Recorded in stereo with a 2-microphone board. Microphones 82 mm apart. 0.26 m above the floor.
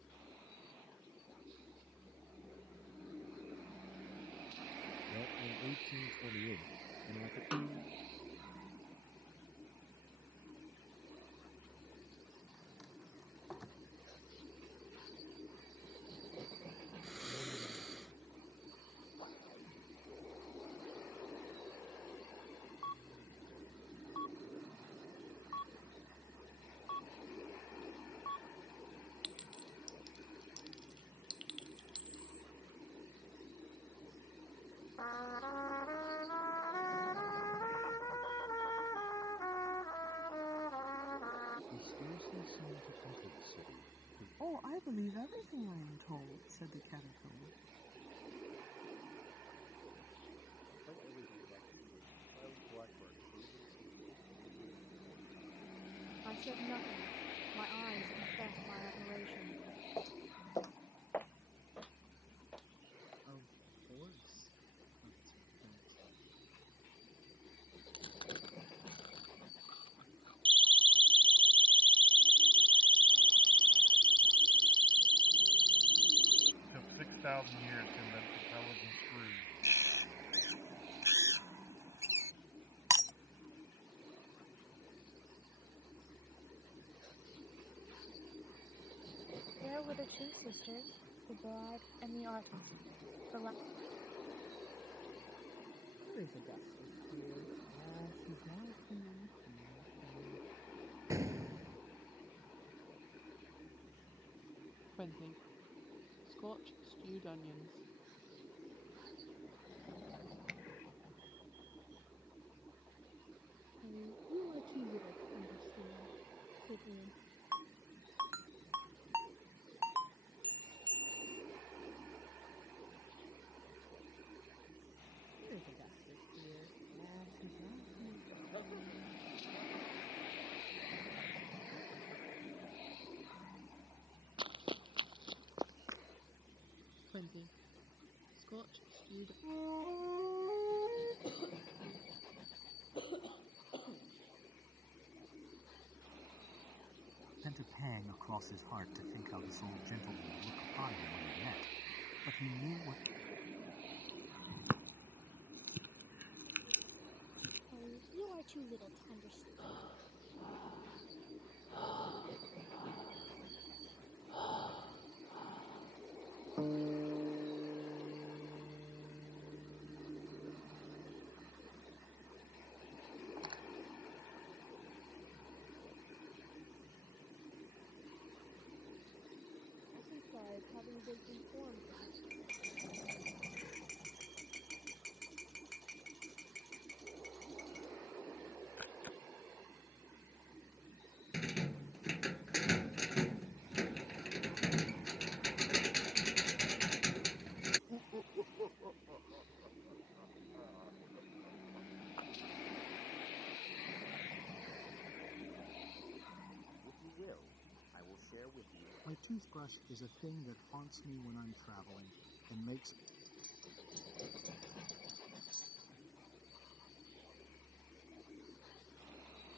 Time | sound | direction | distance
5.1 | a man speaking | 60° right (ahead or behind) | ?
7.5 | a snare drum | 10° right (ahead or behind) | ?
12.4 | a drawer | 5° right (ahead or behind) | ?
17.0 | snoring | 5° left (ahead or behind) | ?
19.2 | a whoosh | 75° left (ahead or behind) | ?
22.8 | a camera shutter | 70° left (ahead or behind) | ?
29.2 | a clink | 10° right (ahead or behind) | ?
35.0 | a trumpet | 40° left (ahead or behind) | ?
41.7 | a man speaking | 85° right | ?
44.4 | a woman speaking | 40° right (ahead or behind) | ?
50.9 | a man speaking | 15° left (ahead or behind) | ?
56.2 | a woman speaking | 10° right (ahead or behind) | ?
60.0 | footsteps | 35° left (ahead or behind) | ?
63.2 | a woman speaking | 60° right (ahead or behind) | ?
67.9 | chewing | 90° left | ?
70.5 | a siren | 80° right | ?
76.6 | a man speaking | 20° right (ahead or behind) | ?
79.6 | a bird | 40° right (ahead or behind) | ?
82.9 | breaking glass | 45° right (ahead or behind) | ?
89.6 | a woman speaking | 15° right (ahead or behind) | ?
92.5 | a running tap | 65° right (ahead or behind) | ?
96.1 | a woman speaking | 40° left (ahead or behind) | ?
101.1 | an explosion | 40° right (ahead or behind) | ?
105.0 | a woman speaking | 10° left (ahead or behind) | ?
110.5 | a finger snap | 10° right (ahead or behind) | ?
113.8 | a woman speaking | 65° right (ahead or behind) | ?
117.5 | a ringtone | 35° right (ahead or behind) | ?
120.4 | a bell | 85° right | ?
125.4 | a woman speaking | 50° right (ahead or behind) | ?
128.3 | laughter | 80° left | ?
134.4 | running footsteps | 80° right | ?
137.1 | a woman speaking | 70° right (ahead or behind) | ?
139.4 | a flute | 40° right (ahead or behind) | ?
141.2 | a cough | 75° left (ahead or behind) | ?
147.4 | a man speaking | 45° right (ahead or behind) | ?
153.1 | crushing | 25° right (ahead or behind) | ?
157.7 | a woman speaking | 5° left (ahead or behind) | ?
159.6 | breathing | 75° left (ahead or behind) | ?
166.6 | a guitar | 40° right (ahead or behind) | ?
173.4 | cutlery clinking | 75° right (ahead or behind) | ?
179.9 | a woman speaking | 30° right (ahead or behind) | ?
182.3 | cutlery clinking | 5° left (ahead or behind) | ?
188.8 | a camera shutter | 20° left (ahead or behind) | ?
191.3 | a rattle | 5° left (ahead or behind) | ?
197.9 | laughter | 45° right (ahead or behind) | ?
202.2 | a clap | 85° left | ?
206.8 | a man speaking | 50° left (ahead or behind) | ?
209.1 | a man speaking | 60° left (ahead or behind) | ?
213.1 | cutlery clinking | 65° right (ahead or behind) | ?